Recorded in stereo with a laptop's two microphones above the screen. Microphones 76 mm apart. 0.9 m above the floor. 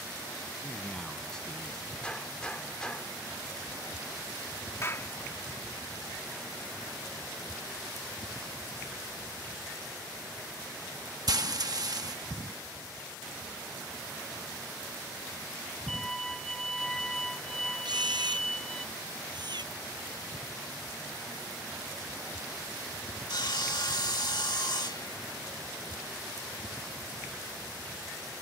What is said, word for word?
Now it's good.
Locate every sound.
0.6 s a man speaking: 10° left (ahead or behind); by 1.9 s 5° left (ahead or behind)
2.0 s a gunshot: 10° left (ahead or behind)
4.8 s a clap: 35° left (ahead or behind)
11.3 s frying: 55° right (ahead or behind)
15.9 s a violin: 5° left (ahead or behind)
17.9 s a camera shutter: 70° right (ahead or behind)
23.3 s sawing: 65° left (ahead or behind)